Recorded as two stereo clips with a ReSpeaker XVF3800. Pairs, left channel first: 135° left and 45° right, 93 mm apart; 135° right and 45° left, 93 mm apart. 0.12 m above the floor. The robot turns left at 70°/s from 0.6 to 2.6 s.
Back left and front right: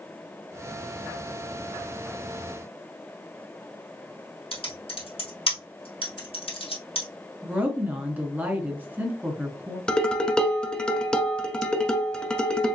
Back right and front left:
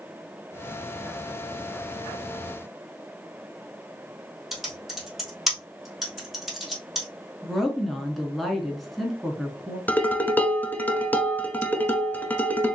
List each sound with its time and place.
4.5 s typing on a keyboard: 135° left, 1.7 m
7.4 s a woman speaking: 50° right, 1.2 m
9.9 s dishes clattering: 160° right, 0.8 m